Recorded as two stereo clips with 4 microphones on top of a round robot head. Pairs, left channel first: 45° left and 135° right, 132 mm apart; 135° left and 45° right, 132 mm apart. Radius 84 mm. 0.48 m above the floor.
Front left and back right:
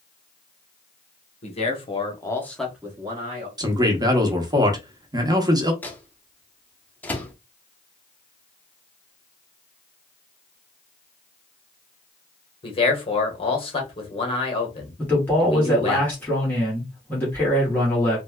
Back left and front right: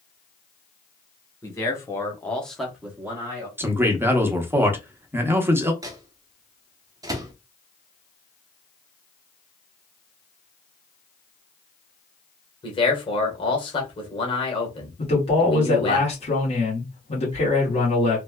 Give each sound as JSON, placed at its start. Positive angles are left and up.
{"t": 1.4, "sound": "a man speaking", "azimuth_deg": 70, "distance_m": 1.7}
{"t": 3.6, "sound": "a man speaking", "azimuth_deg": -105, "distance_m": 0.9}
{"t": 5.8, "sound": "a microwave", "azimuth_deg": -20, "distance_m": 0.8}
{"t": 12.6, "sound": "a man speaking", "azimuth_deg": 85, "distance_m": 1.4}
{"t": 15.0, "sound": "a man speaking", "azimuth_deg": 120, "distance_m": 1.4}